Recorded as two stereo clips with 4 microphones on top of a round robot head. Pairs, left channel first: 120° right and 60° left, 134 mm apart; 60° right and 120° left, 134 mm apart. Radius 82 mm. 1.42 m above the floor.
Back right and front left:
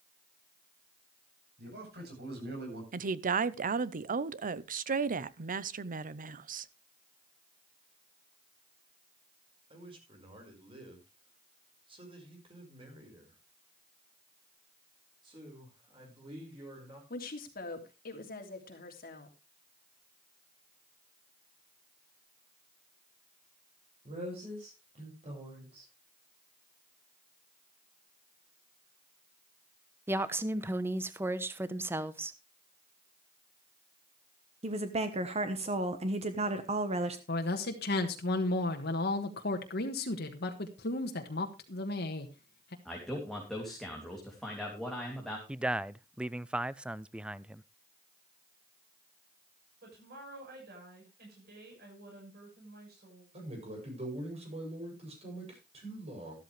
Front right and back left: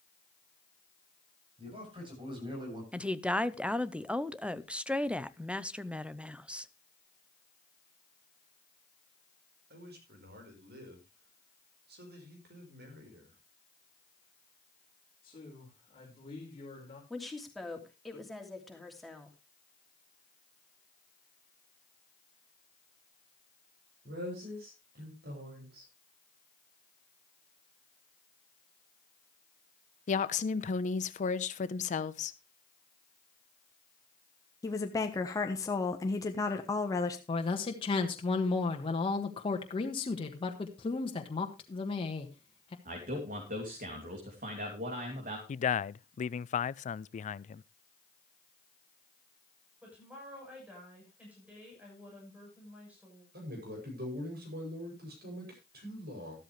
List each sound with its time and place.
1.6 s a man speaking: 70° left, 8.5 m; by 2.8 s 60° left, 8 m
2.9 s a woman speaking: 40° left, 0.8 m
9.7 s a man speaking: 115° left, 5 m
15.2 s a man speaking: 5° right, 5.5 m
17.1 s a woman speaking: 150° right, 3 m
24.1 s a woman speaking: 110° left, 7 m
30.1 s a woman speaking: 20° right, 1.0 m
34.6 s a woman speaking: 10° left, 1.3 m
37.3 s a man speaking: 115° right, 1.5 m
42.9 s a man speaking: 150° left, 3 m
45.5 s a man speaking: 25° right, 0.5 m
49.8 s a woman speaking: 40° left, 9.5 m
53.3 s a man speaking: 105° left, 8 m